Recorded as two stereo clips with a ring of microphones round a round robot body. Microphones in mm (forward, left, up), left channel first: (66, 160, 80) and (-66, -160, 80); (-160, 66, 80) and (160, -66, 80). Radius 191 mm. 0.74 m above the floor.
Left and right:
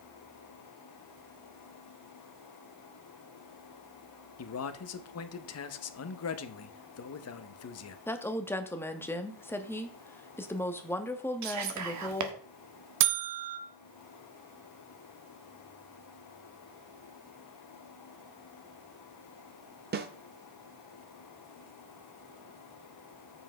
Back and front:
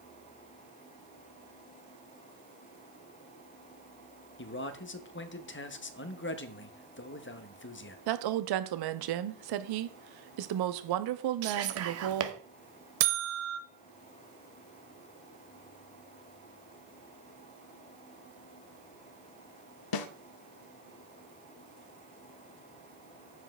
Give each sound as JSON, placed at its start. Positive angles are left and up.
{"t": 4.4, "sound": "a man speaking", "azimuth_deg": 105, "distance_m": 0.9}
{"t": 8.1, "sound": "a woman speaking", "azimuth_deg": -15, "distance_m": 1.0}
{"t": 11.4, "sound": "whispering", "azimuth_deg": -70, "distance_m": 1.5}
{"t": 13.0, "sound": "a buzzer", "azimuth_deg": -80, "distance_m": 0.7}
{"t": 19.9, "sound": "a snare drum", "azimuth_deg": -175, "distance_m": 0.5}